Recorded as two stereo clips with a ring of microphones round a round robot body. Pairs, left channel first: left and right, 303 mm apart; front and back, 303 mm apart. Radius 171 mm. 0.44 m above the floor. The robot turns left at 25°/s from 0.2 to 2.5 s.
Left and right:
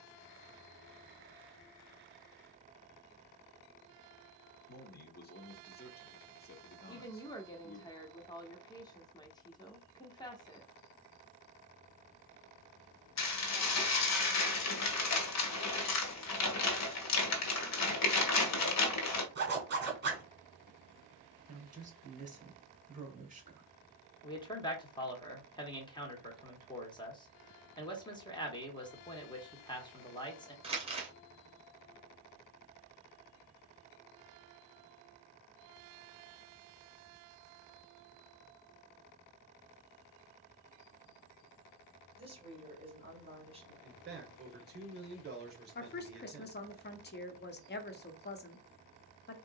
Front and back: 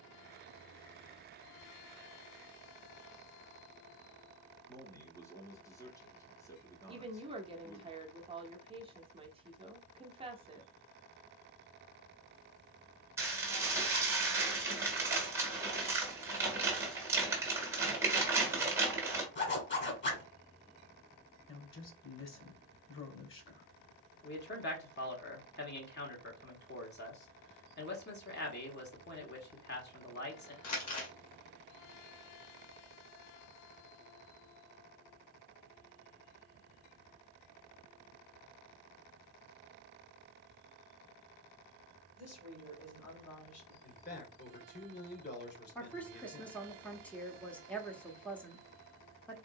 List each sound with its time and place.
4.7 s a man speaking: 70° left, 1.0 m
6.9 s a woman speaking: 145° left, 0.8 m
13.2 s dishes clattering: 100° left, 1.2 m
19.4 s a zipper: 45° right, 1.7 m
21.5 s a woman speaking: 30° right, 1.7 m
24.2 s a man speaking: 25° left, 1.5 m
30.6 s crumpling: 20° right, 1.9 m
42.2 s a woman speaking: 20° right, 2.5 m
43.8 s a man speaking: 45° right, 2 m
45.8 s a woman speaking: 80° left, 0.9 m